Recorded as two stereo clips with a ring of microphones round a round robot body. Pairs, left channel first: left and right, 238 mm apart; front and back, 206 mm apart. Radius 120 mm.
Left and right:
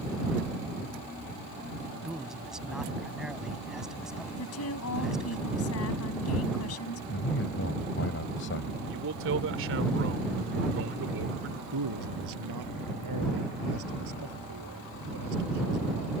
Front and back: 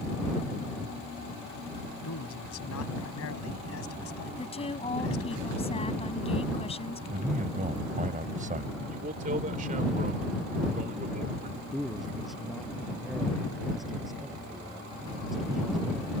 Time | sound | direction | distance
2.0 | a man speaking | straight ahead | ?
4.4 | a woman speaking | 60° left | ?
7.1 | a man speaking | 130° left | ?
8.9 | a man speaking | 125° right | ?
11.7 | a man speaking | 90° right | ?